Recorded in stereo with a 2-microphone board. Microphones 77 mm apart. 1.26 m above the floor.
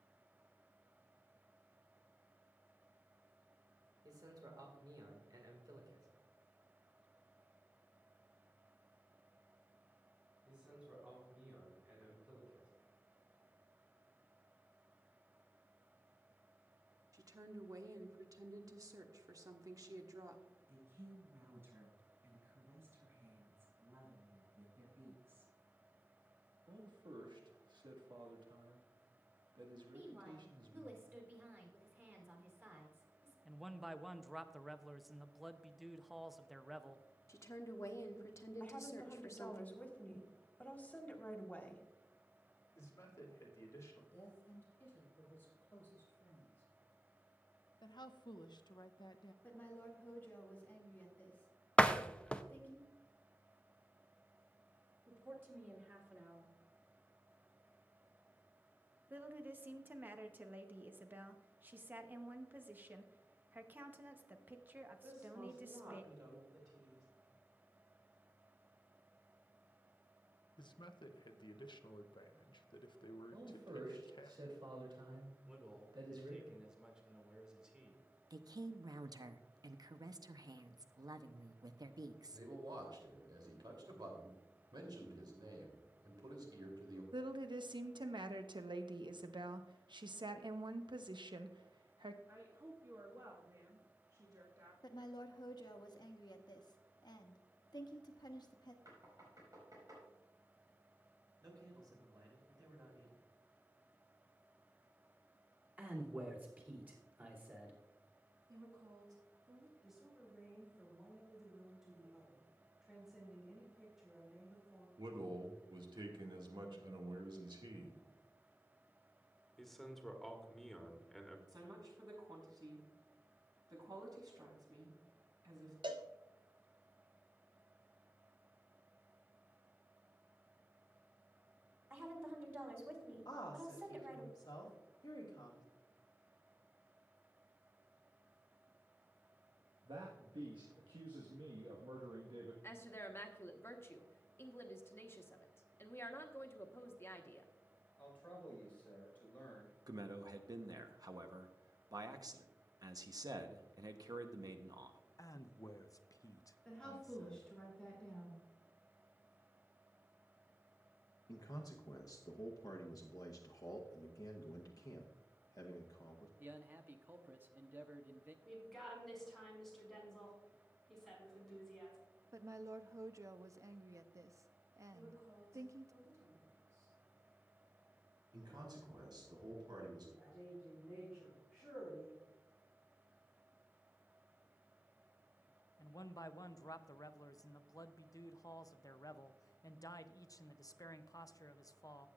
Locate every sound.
4.0 s a man speaking: 60° right (ahead or behind), 1.9 m
10.4 s a man speaking: 15° right (ahead or behind), 4.5 m
17.1 s a woman speaking: 50° right (ahead or behind), 1.1 m
20.7 s a woman speaking: 30° right (ahead or behind), 5.5 m
26.7 s a man speaking: 80° right, 1.8 m
29.9 s a woman speaking: 25° right (ahead or behind), 3 m
33.5 s a man speaking: centre (ahead or behind), 0.6 m
37.3 s a woman speaking: 40° left (ahead or behind), 1.0 m
38.6 s a woman speaking: 20° left (ahead or behind), 1.6 m
42.8 s a man speaking: 40° left (ahead or behind), 2.5 m
44.1 s a woman speaking: 30° left (ahead or behind), 4 m
47.8 s a woman speaking: 70° left (ahead or behind), 0.6 m
49.4 s a woman speaking: 25° left (ahead or behind), 2.5 m
51.8 s a door slam: 15° left (ahead or behind), 0.5 m
55.1 s a woman speaking: 25° right (ahead or behind), 2.5 m
59.1 s a woman speaking: 25° right (ahead or behind), 0.9 m
65.0 s a woman speaking: 45° right (ahead or behind), 5 m
70.6 s a man speaking: 85° left, 0.6 m
73.3 s a man speaking: 75° right (ahead or behind), 2.5 m
75.5 s a man speaking: 10° right (ahead or behind), 1.9 m
78.3 s a woman speaking: 60° right (ahead or behind), 0.7 m
82.3 s a man speaking: 70° right (ahead or behind), 3 m
87.1 s a woman speaking: 85° right, 0.8 m
92.3 s a woman speaking: 50° right (ahead or behind), 1.7 m
94.8 s a woman speaking: 65° left (ahead or behind), 1.1 m
98.8 s knocking: 50° right (ahead or behind), 5 m
101.4 s a man speaking: 60° right (ahead or behind), 3.5 m
105.8 s a man speaking: 20° right (ahead or behind), 2.5 m
108.5 s a woman speaking: 50° right (ahead or behind), 5.5 m
109.8 s a woman speaking: 5° right (ahead or behind), 2.5 m
115.0 s a man speaking: 85° right, 1.9 m
119.6 s a man speaking: centre (ahead or behind), 1.5 m
121.5 s a woman speaking: 60° right (ahead or behind), 5 m
125.8 s a cowbell: 80° right, 0.7 m
131.9 s a woman speaking: 30° right (ahead or behind), 3.5 m
133.2 s a woman speaking: 55° left (ahead or behind), 2 m
139.8 s a man speaking: 80° right, 1.3 m
142.6 s a woman speaking: 30° left (ahead or behind), 1.1 m
148.0 s a man speaking: 20° left (ahead or behind), 4.5 m
149.9 s a man speaking: 55° right (ahead or behind), 0.9 m
155.2 s a man speaking: 45° left (ahead or behind), 0.6 m
156.7 s a woman speaking: 10° left (ahead or behind), 3 m
161.3 s a man speaking: 55° left (ahead or behind), 0.8 m
166.4 s a man speaking: 25° right (ahead or behind), 0.9 m
168.4 s a woman speaking: 5° left (ahead or behind), 5.5 m
172.3 s a woman speaking: 45° right (ahead or behind), 0.5 m
174.9 s a woman speaking: 40° right (ahead or behind), 3.5 m
178.3 s a man speaking: 65° right (ahead or behind), 4 m
180.2 s a woman speaking: 5° right (ahead or behind), 4 m
185.8 s a man speaking: 50° left (ahead or behind), 0.6 m